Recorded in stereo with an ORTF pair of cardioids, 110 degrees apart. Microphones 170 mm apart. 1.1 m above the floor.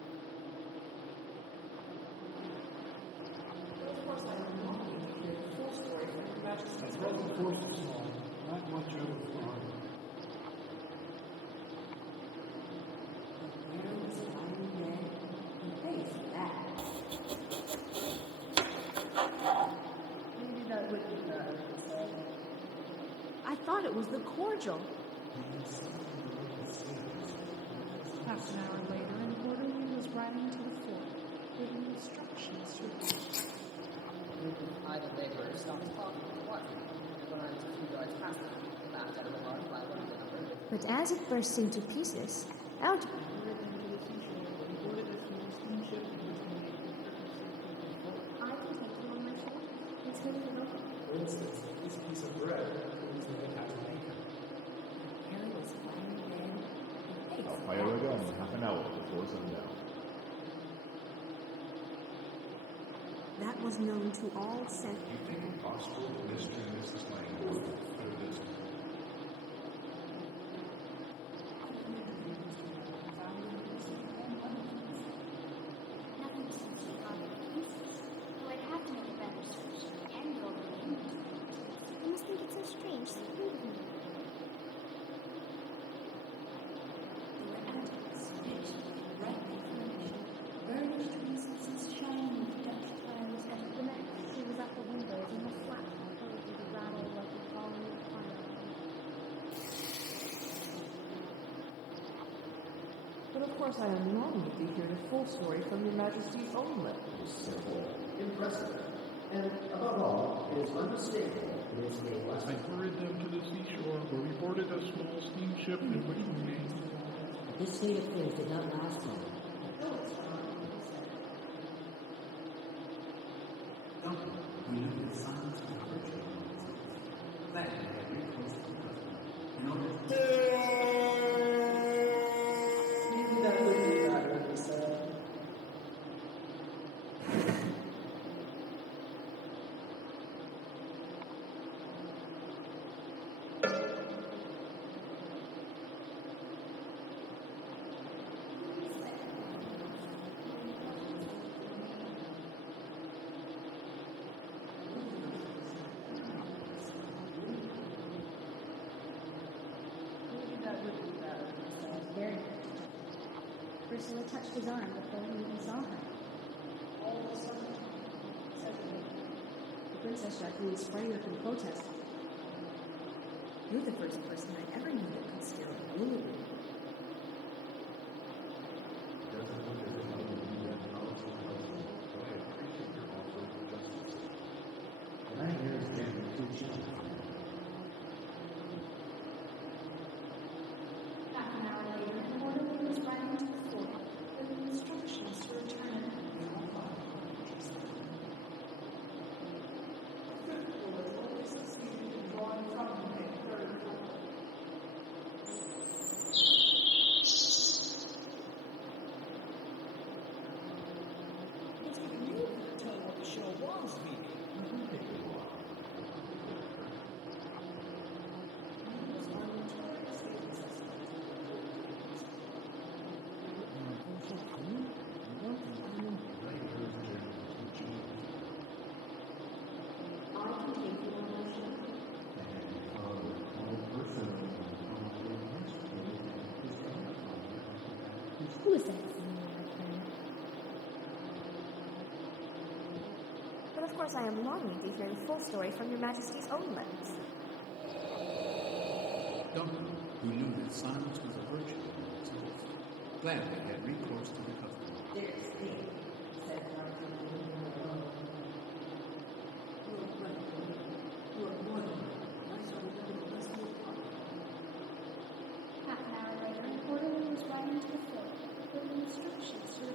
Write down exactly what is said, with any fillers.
Of course, I am not going to hear the full story from Her Majesty's Brother Forster saw not much out of the army. But there was Tiny Ned, and faced that. Maybe that would be better, he said. I thought it was the cordial. Half an hour later, an orderly was riding to the fort, giving instructions to the a group of idle laborers stopped talking for one. When I was a few yards past them, they laughed at a remark by one of the number. But as it burst into pieces, out I can take you on my shoulders. It's going to help. For instance, this piece of bread is going to have an anchor. Harry was flying again. I'll fire again in half an hour before sundown. That was known to all set. You think it possible that Mister and Missus Langford could have listened? Nothing to teach you how to use this. Though I'd have to make a better decision and go over the English. I must think it's so strange, so rude of me. They were antics, rich, bright information, burnished recesses shining with Dutch tiles, and the next she was at the windows in the flat and heard the rattle like a colony of fire. But of course I am longing to hear the full story from Your Majesty's own lips. It is simple, impressive, and above all, it is unmistakable in its main lesson. I hurried them to the seashore, where we boarded a small steamship in which we made. This state of things did not last long. Don't we know the signs of the virtue? That I have recourse to the husband in order to. Maybe that would be better, he said. Ursula touched his arm before he even saw her. All of a sudden, said the lady. The Princess Jacqueline sprang up and protested. You're the first person I ever knew that could scare a woman. Nine years again, two children. Half an hour later, an orderly was riding to the fort with instructions to return. They all thought she said. The fifth bullet only succeeded in drawing from him a third bullet. Mister You can tell what the show was, V. Who is that friend? But of course I am longing to hear the full story from Your Majesty's own lips. Duncan, who knew that silence was a virtue in itself, gladly had recourse to the custom. There's me, said Duncan. You are right, you are more than I shall remember the rest of your part. Half an hour later, an orderly was riding to the fort with instructions to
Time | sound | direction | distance
3.8 | a woman speaking | 45° right | 4.5 m
6.8 | a man speaking | 10° right | 2.5 m
13.4 | a woman speaking | 15° left | 2.5 m
16.8 | chopping | 30° right | 0.5 m
20.4 | a woman speaking | 10° right | 3 m
23.4 | a woman speaking | 5° left | 0.5 m
25.3 | a man speaking | 35° left | 4.5 m
28.3 | a woman speaking | 55° right | 1.1 m
33.0 | scissors | 55° left | 0.9 m
34.3 | a man speaking | 25° right | 2.0 m
40.7 | a woman speaking | 20° left | 0.6 m
43.2 | a man speaking | 50° left | 1.3 m
48.4 | a woman speaking | 50° right | 1.7 m
51.1 | a man speaking | 55° left | 3 m
55.0 | a woman speaking | 70° left | 1.3 m
57.5 | a man speaking | 20° right | 0.7 m
63.4 | a woman speaking | 15° right | 0.5 m
65.1 | a man speaking | 50° right | 3 m
67.4 | a woman speaking | 15° right | 4.5 m
71.6 | a woman speaking | 30° right | 3 m
76.2 | a woman speaking | 5° right | 2.5 m
82.0 | a woman speaking | 40° left | 0.5 m
87.4 | a woman speaking | 60° right | 2 m
93.8 | a woman speaking | 15° right | 0.7 m
99.5 | tearing paper | 60° left | 3 m
103.3 | a woman speaking | 60° right | 0.7 m
107.1 | a man speaking | 35° left | 4 m
112.5 | a man speaking | 5° right | 1.2 m
115.8 | a woman speaking | 50° right | 1.5 m
117.5 | a man speaking | 35° left | 1.0 m
119.8 | a man speaking | 40° left | 2.5 m
124.0 | a man speaking | 20° left | 6.5 m
130.1 | a shout | 50° left | 1.3 m
133.1 | a woman speaking | 65° right | 3 m
137.2 | a drawer | 65° right | 0.7 m
143.6 | a cowbell | 10° right | 1.7 m
148.5 | a woman speaking | 65° right | 4 m
154.9 | a woman speaking | 45° right | 2.5 m
160.3 | a woman speaking | 10° right | 2.5 m
161.9 | a woman speaking | 5° right | 1.2 m
167.0 | a woman speaking | 50° left | 5.5 m
169.9 | a woman speaking | 5° left | 1.0 m
173.7 | a woman speaking | 65° left | 1.1 m
179.2 | a man speaking | 5° left | 4 m
185.3 | a man speaking | 25° right | 2.0 m
191.3 | a woman speaking | 40° right | 3.5 m
196.3 | a woman speaking | 55° left | 4 m
200.3 | a woman speaking | 20° right | 4.5 m
205.5 | a bird | 40° left | 3 m
211.8 | a man speaking | 40° left | 1.4 m
214.5 | a man speaking | 65° right | 1.7 m
218.8 | a woman speaking | 60° right | 3 m
223.6 | a man speaking | 35° right | 0.7 m
226.3 | a man speaking | 40° left | 3.5 m
230.3 | a woman speaking | 50° left | 5 m
232.3 | a man speaking | 40° right | 1.7 m
238.7 | a woman speaking | 50° left | 0.6 m
243.8 | a woman speaking | 15° left | 0.8 m
247.7 | breathing | 30° right | 1.0 m
249.5 | a man speaking | 60° right | 1.4 m
255.1 | a woman speaking | 30° right | 3 m
259.9 | a man speaking | 25° left | 3 m
265.9 | a woman speaking | 30° right | 2 m